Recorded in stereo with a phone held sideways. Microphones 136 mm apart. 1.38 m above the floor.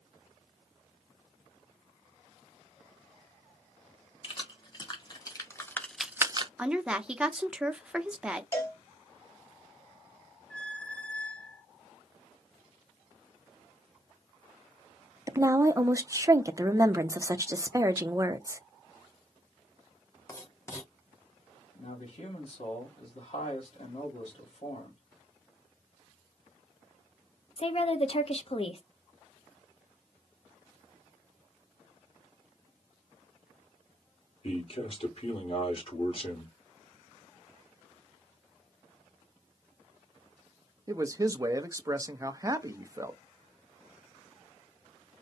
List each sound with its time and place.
4.2 s keys jangling: 40° left (ahead or behind), 1.8 m; by 6.5 s 40° right (ahead or behind), 0.5 m
6.6 s a woman speaking: 10° right (ahead or behind), 0.8 m
8.5 s a cowbell: 20° left (ahead or behind), 2.0 m
10.5 s a squeak: 10° left (ahead or behind), 0.5 m
15.3 s a woman speaking: 25° right (ahead or behind), 0.6 m
20.3 s writing: 20° left (ahead or behind), 1.4 m
21.8 s a man speaking: 55° left (ahead or behind), 2 m
27.6 s a woman speaking: 50° left (ahead or behind), 0.9 m
34.4 s a man speaking: 45° left (ahead or behind), 2 m
40.9 s a man speaking: 25° right (ahead or behind), 0.6 m